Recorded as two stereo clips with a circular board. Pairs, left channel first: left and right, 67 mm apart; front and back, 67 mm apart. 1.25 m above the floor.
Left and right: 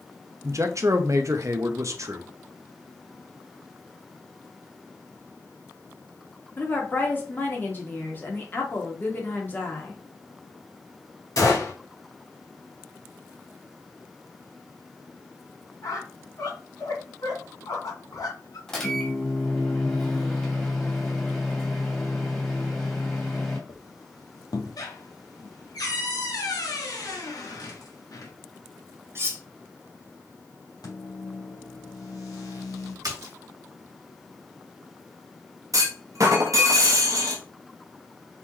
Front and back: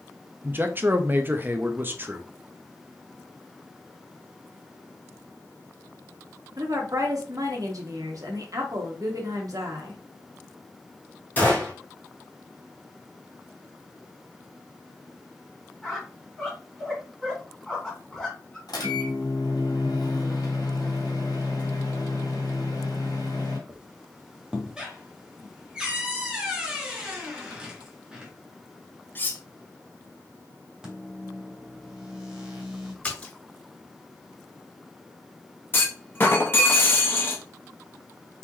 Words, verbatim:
conjecture of Major Hayward was true. One of our brightest mining engineers and the apple of Guggenheim's eye.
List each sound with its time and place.
0.4 s a man speaking: 125° right, 0.8 m
6.6 s a woman speaking: 150° left, 1.6 m
11.4 s a gunshot: 65° left, 2 m
15.8 s a squeak: 85° left, 2.5 m
18.7 s a microwave: 10° left, 1.8 m
23.7 s a squeak: 105° left, 1.2 m
29.1 s cutlery clinking: 55° right, 0.8 m
30.8 s a microwave: 100° left, 3 m
33.0 s a splash: 70° right, 1.8 m
35.7 s a clunk: 55° right, 1.1 m